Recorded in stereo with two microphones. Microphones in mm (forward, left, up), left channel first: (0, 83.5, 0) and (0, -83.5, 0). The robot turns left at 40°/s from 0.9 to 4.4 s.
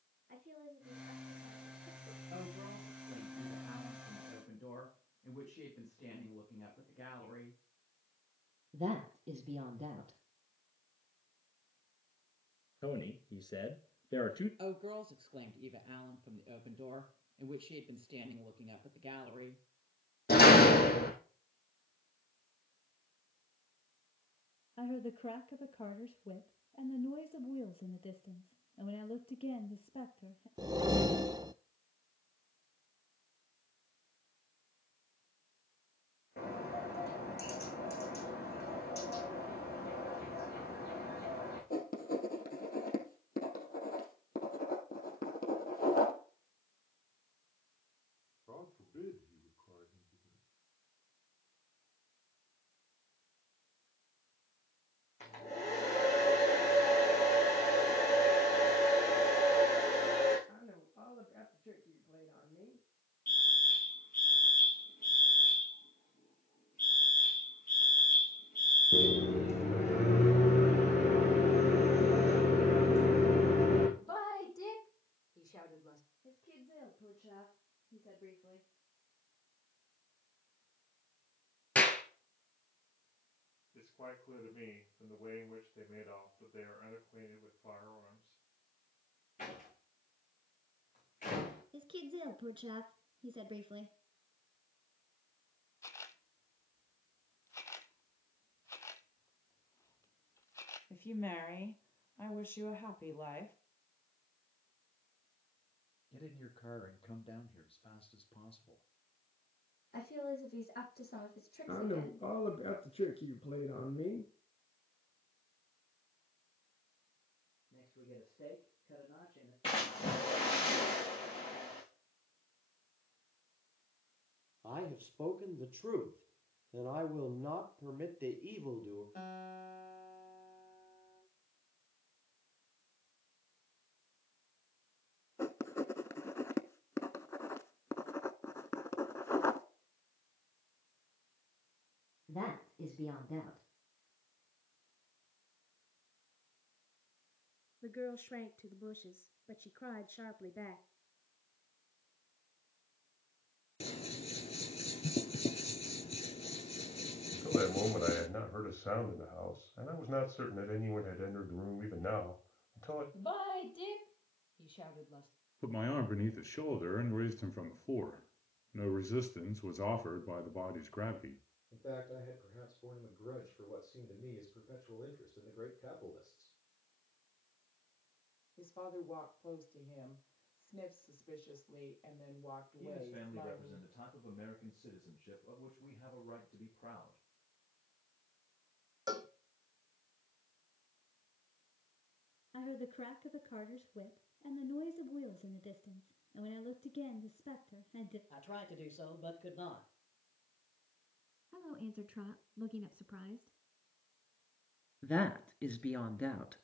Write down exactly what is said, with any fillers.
I feel as if these exercises could work for me. Overall, explain either Alice in the Open Door, in which she had been standing looking up at the gallery. That is beyond doubt. Tony, he said, there are two... Oh, girls, exclaimed Eva Allen from the open door, in which she had been standing looking up at the gallery. I heard the crack of a carter's whip and the noise of wheels in the distance, and when I looked again, the spectre... God forbid, he would cry indignantly. I know all about the trick you played on me. Bye, Dick, he shouted lustily. His kid's ill, poor chap, he said briefly. It's quite clear to me, from the way in which they made off, that they are unacquainted with firearms. His kid's ill, poor chap, he said briefly. If you marry, I wish you a happy life. Get in your car and come down here as fast as possible. I feel as if he's up to some of his tricks again. I know all about the trick you played on me. Next we get a steak, cut a notch in it. I have spoken the truth, and I will not permit the evildoer. That is beyond doubt. The girl shrank to the bushes, but she cried sharply back. Until that moment I had not heard a sound in the house, and I was not certain that anyone had entered the room even now, until I... Bye, Dick, he shouted lustily. Put my arm beneath his shoulder and raised him from the floor. No resistance was offered by the body's gravity. In fact, I had perhaps borne him a grudge for what seemed to me his perpetual interest in the great capitalists. His father walked close to him, sniffed suspiciously, and then walked away. He and his family smiling. Represent a type of American citizenship of which we have a right to be proud. I heard the crack of a carter's whip and the noise of wheels in the distance, and when I looked again, the spectre had... Di- I tried to do so, but could not. Hello, answered Trot, looking up surprised. That is beyond doubt.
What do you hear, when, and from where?
0.3 s a woman speaking: 105° right, 9 m; by 2.2 s 155° right, 9 m
2.3 s a woman speaking: 140° right, 6.5 m; by 7.6 s 135° left, 6.5 m
8.7 s a woman speaking: 40° right (ahead or behind), 2.5 m
12.8 s a man speaking: 25° left (ahead or behind), 1.9 m
14.6 s a woman speaking: 35° right (ahead or behind), 2.5 m
20.3 s a door slam: 70° left (ahead or behind), 3 m
24.8 s a woman speaking: 35° left (ahead or behind), 2.5 m
30.6 s a whoosh: 25° right (ahead or behind), 0.6 m
36.4 s a bird: 75° left (ahead or behind), 7.5 m
41.7 s writing: 60° left (ahead or behind), 3 m
48.5 s a man speaking: 25° left (ahead or behind), 7 m
55.2 s a hair dryer: 45° left (ahead or behind), 7.5 m
60.5 s a man speaking: 35° left (ahead or behind), 7 m
63.3 s a fire alarm: 55° left (ahead or behind), 4 m
68.9 s a microwave: 40° left (ahead or behind), 5 m
74.0 s a woman speaking: 20° left (ahead or behind), 6.5 m
76.2 s a woman speaking: 40° left (ahead or behind), 6 m
81.8 s a clap: 10° left (ahead or behind), 2.5 m
83.7 s a man speaking: 35° left (ahead or behind), 8.5 m
89.4 s a door slam: 50° left (ahead or behind), 7 m
91.7 s a woman speaking: 30° right (ahead or behind), 1.9 m
95.8 s a camera shutter: 15° left (ahead or behind), 0.8 m
100.9 s a woman speaking: 10° left (ahead or behind), 2.5 m
106.1 s a man speaking: 35° left (ahead or behind), 4.5 m
109.9 s a woman speaking: 70° left (ahead or behind), 7.5 m
111.7 s a man speaking: 35° left (ahead or behind), 1.9 m
117.7 s a man speaking: 70° left (ahead or behind), 6 m
119.6 s a splash: 35° left (ahead or behind), 7.5 m
124.6 s a man speaking: 15° right (ahead or behind), 3.5 m
129.2 s a guitar: 60° left (ahead or behind), 8 m
135.4 s writing: 15° left (ahead or behind), 0.6 m
142.3 s a woman speaking: 35° left (ahead or behind), 5.5 m
147.8 s a woman speaking: 15° left (ahead or behind), 1.7 m
153.8 s scissors: 40° left (ahead or behind), 0.8 m
157.3 s a man speaking: 15° left (ahead or behind), 6 m
163.1 s a woman speaking: 30° left (ahead or behind), 4.5 m
165.6 s a man speaking: 20° left (ahead or behind), 2.5 m
171.7 s a man speaking: 20° left (ahead or behind), 6.5 m
178.6 s a woman speaking: 30° left (ahead or behind), 8 m
182.8 s a man speaking: 55° left (ahead or behind), 8 m
189.1 s a cowbell: 25° right (ahead or behind), 1.2 m
192.5 s a woman speaking: 40° left (ahead or behind), 1.8 m
198.3 s a man speaking: 45° left (ahead or behind), 4.5 m
201.5 s a woman speaking: 10° right (ahead or behind), 1.4 m
205.0 s a woman speaking: 10° left (ahead or behind), 1.7 m